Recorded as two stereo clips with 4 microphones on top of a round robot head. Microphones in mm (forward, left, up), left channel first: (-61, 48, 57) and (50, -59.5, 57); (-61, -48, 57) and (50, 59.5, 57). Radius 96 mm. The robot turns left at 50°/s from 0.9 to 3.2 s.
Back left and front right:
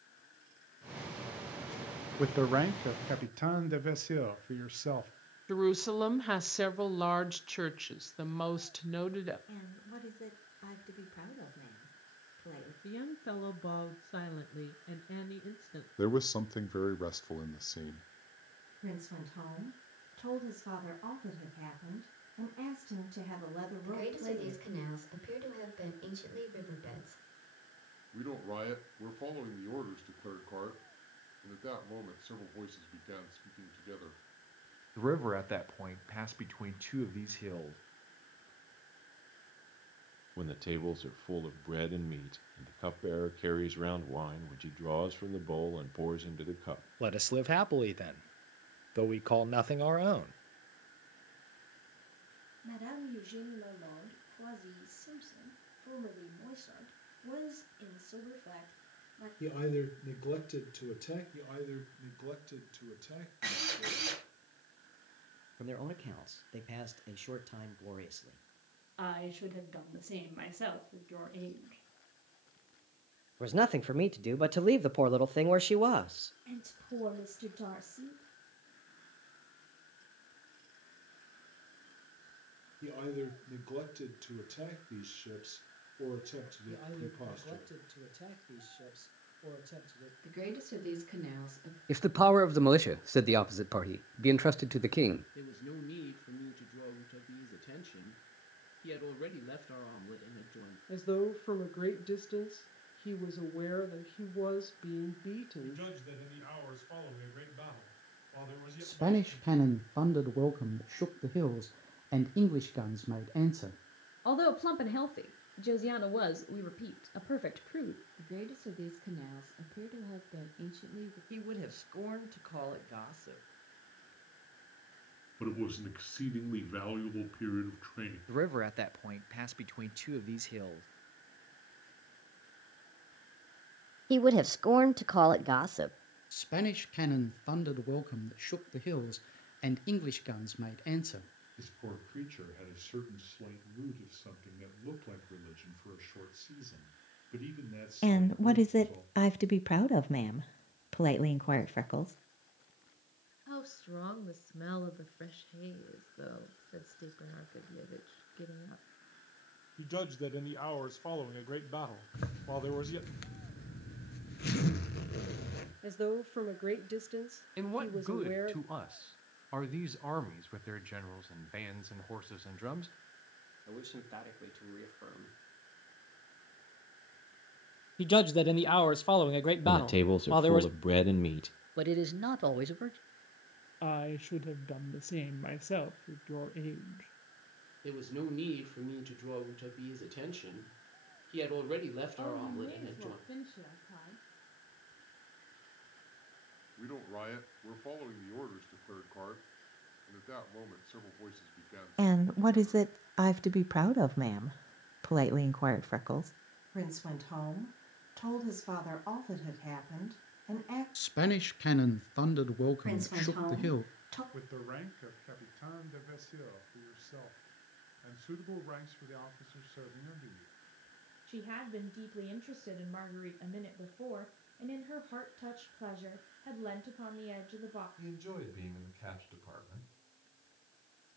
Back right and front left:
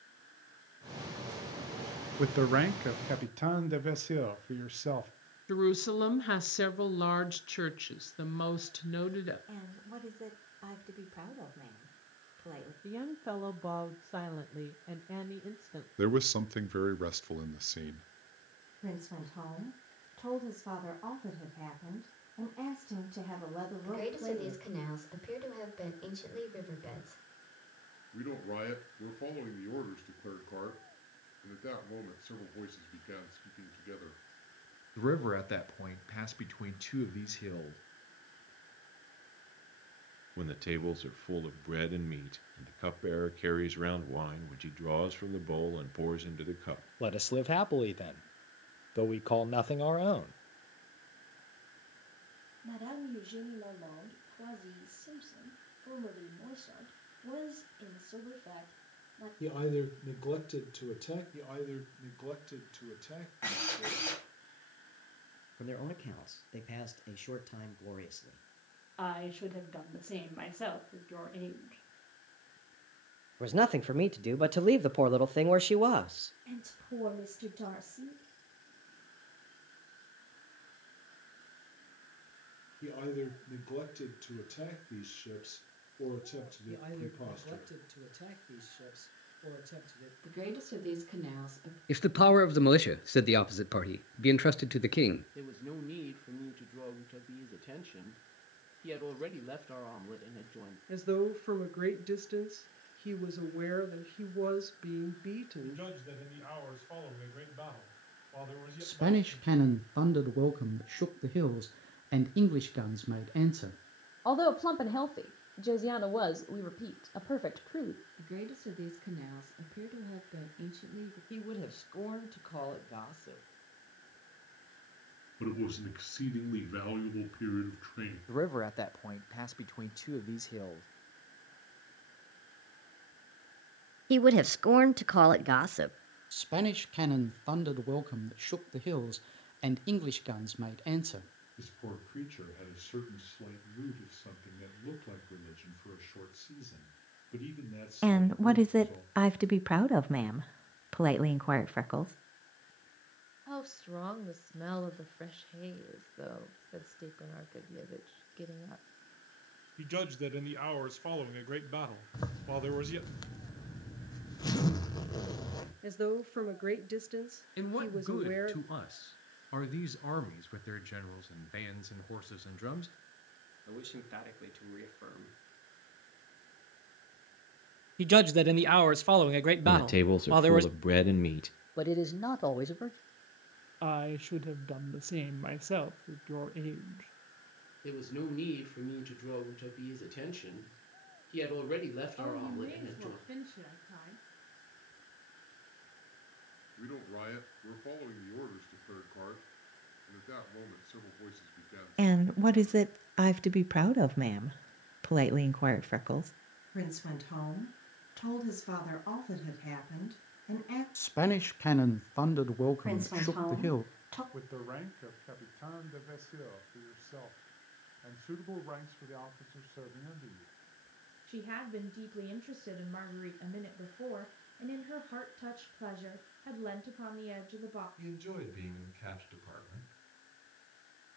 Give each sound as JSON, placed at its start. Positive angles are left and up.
{"t": 2.2, "sound": "a man speaking", "azimuth_deg": 45, "distance_m": 1.2}
{"t": 5.5, "sound": "a woman speaking", "azimuth_deg": -130, "distance_m": 1.2}
{"t": 9.5, "sound": "a woman speaking", "azimuth_deg": 100, "distance_m": 3.0}
{"t": 12.8, "sound": "a woman speaking", "azimuth_deg": 120, "distance_m": 1.0}
{"t": 16.0, "sound": "a man speaking", "azimuth_deg": 70, "distance_m": 0.7}
{"t": 18.8, "sound": "a woman speaking", "azimuth_deg": -35, "distance_m": 3.0}
{"t": 23.8, "sound": "a woman speaking", "azimuth_deg": -50, "distance_m": 6.0}
{"t": 28.1, "sound": "a man speaking", "azimuth_deg": -100, "distance_m": 2.5}
{"t": 35.0, "sound": "a man speaking", "azimuth_deg": -120, "distance_m": 1.2}
{"t": 40.4, "sound": "a man speaking", "azimuth_deg": 20, "distance_m": 0.9}
{"t": 47.0, "sound": "a man speaking", "azimuth_deg": -80, "distance_m": 0.5}
{"t": 52.6, "sound": "a woman speaking", "azimuth_deg": -15, "distance_m": 4.5}
{"t": 59.4, "sound": "a man speaking", "azimuth_deg": 170, "distance_m": 1.8}
{"t": 61.3, "sound": "a man speaking", "azimuth_deg": -45, "distance_m": 3.0}
{"t": 63.4, "sound": "a drill", "azimuth_deg": -60, "distance_m": 7.0}
{"t": 65.6, "sound": "a man speaking", "azimuth_deg": -95, "distance_m": 1.2}
{"t": 69.0, "sound": "a woman speaking", "azimuth_deg": -50, "distance_m": 5.0}
{"t": 73.4, "sound": "a man speaking", "azimuth_deg": 0, "distance_m": 0.6}
{"t": 76.5, "sound": "a woman speaking", "azimuth_deg": 0, "distance_m": 2.5}
{"t": 82.8, "sound": "a man speaking", "azimuth_deg": -90, "distance_m": 4.0}
{"t": 86.7, "sound": "a man speaking", "azimuth_deg": 15, "distance_m": 3.0}
{"t": 90.2, "sound": "a woman speaking", "azimuth_deg": -10, "distance_m": 4.5}
{"t": 91.9, "sound": "a man speaking", "azimuth_deg": -115, "distance_m": 0.6}
{"t": 95.3, "sound": "a woman speaking", "azimuth_deg": 125, "distance_m": 1.5}
{"t": 100.9, "sound": "a woman speaking", "azimuth_deg": 75, "distance_m": 2.0}
{"t": 105.6, "sound": "a man speaking", "azimuth_deg": -35, "distance_m": 5.5}
{"t": 108.8, "sound": "a man speaking", "azimuth_deg": 25, "distance_m": 0.7}
{"t": 114.2, "sound": "a woman speaking", "azimuth_deg": 155, "distance_m": 1.0}
{"t": 118.2, "sound": "a woman speaking", "azimuth_deg": 15, "distance_m": 1.7}
{"t": 121.3, "sound": "a woman speaking", "azimuth_deg": -75, "distance_m": 1.9}
{"t": 125.4, "sound": "a man speaking", "azimuth_deg": -140, "distance_m": 3.5}
{"t": 128.3, "sound": "a man speaking", "azimuth_deg": -65, "distance_m": 0.6}
{"t": 134.1, "sound": "a woman speaking", "azimuth_deg": 25, "distance_m": 0.6}
{"t": 136.3, "sound": "a man speaking", "azimuth_deg": 100, "distance_m": 1.0}
{"t": 141.6, "sound": "a man speaking", "azimuth_deg": -85, "distance_m": 4.0}
{"t": 148.0, "sound": "a woman speaking", "azimuth_deg": 120, "distance_m": 0.6}
{"t": 153.5, "sound": "a woman speaking", "azimuth_deg": 130, "distance_m": 1.2}
{"t": 159.8, "sound": "a man speaking", "azimuth_deg": 70, "distance_m": 1.2}
{"t": 162.1, "sound": "a zipper", "azimuth_deg": 160, "distance_m": 1.0}
{"t": 165.8, "sound": "a woman speaking", "azimuth_deg": 10, "distance_m": 0.9}
{"t": 167.6, "sound": "a man speaking", "azimuth_deg": -125, "distance_m": 1.2}
{"t": 173.7, "sound": "a man speaking", "azimuth_deg": 25, "distance_m": 2.5}
{"t": 178.0, "sound": "a man speaking", "azimuth_deg": 75, "distance_m": 0.6}
{"t": 179.7, "sound": "a man speaking", "azimuth_deg": -170, "distance_m": 0.5}
{"t": 181.8, "sound": "a man speaking", "azimuth_deg": -65, "distance_m": 0.9}
{"t": 183.8, "sound": "a woman speaking", "azimuth_deg": 90, "distance_m": 0.8}
{"t": 187.8, "sound": "a woman speaking", "azimuth_deg": -95, "distance_m": 4.5}
{"t": 192.2, "sound": "a woman speaking", "azimuth_deg": 75, "distance_m": 1.8}
{"t": 196.8, "sound": "a man speaking", "azimuth_deg": -140, "distance_m": 2.5}
{"t": 202.0, "sound": "a woman speaking", "azimuth_deg": 20, "distance_m": 0.6}
{"t": 206.7, "sound": "a woman speaking", "azimuth_deg": -120, "distance_m": 3.0}
{"t": 210.9, "sound": "a man speaking", "azimuth_deg": 150, "distance_m": 0.8}
{"t": 212.8, "sound": "a woman speaking", "azimuth_deg": -35, "distance_m": 4.5}
{"t": 214.3, "sound": "a man speaking", "azimuth_deg": -30, "distance_m": 2.0}
{"t": 221.3, "sound": "a woman speaking", "azimuth_deg": 5, "distance_m": 2.0}
{"t": 228.0, "sound": "a man speaking", "azimuth_deg": 25, "distance_m": 5.5}